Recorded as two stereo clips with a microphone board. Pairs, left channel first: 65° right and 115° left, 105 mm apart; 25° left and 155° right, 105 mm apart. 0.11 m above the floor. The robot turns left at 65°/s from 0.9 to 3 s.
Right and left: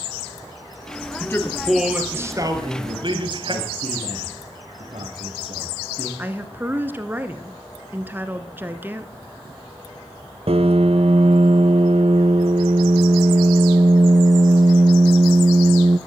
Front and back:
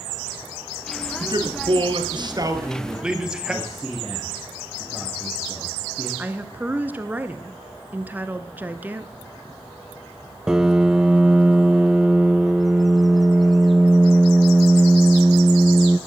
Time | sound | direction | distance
1.2 | a man speaking | 125° right | 2.5 m
2.5 | a man speaking | 140° left | 4.5 m
6.2 | a woman speaking | 150° left | 1.1 m
10.5 | a piano | 115° left | 0.5 m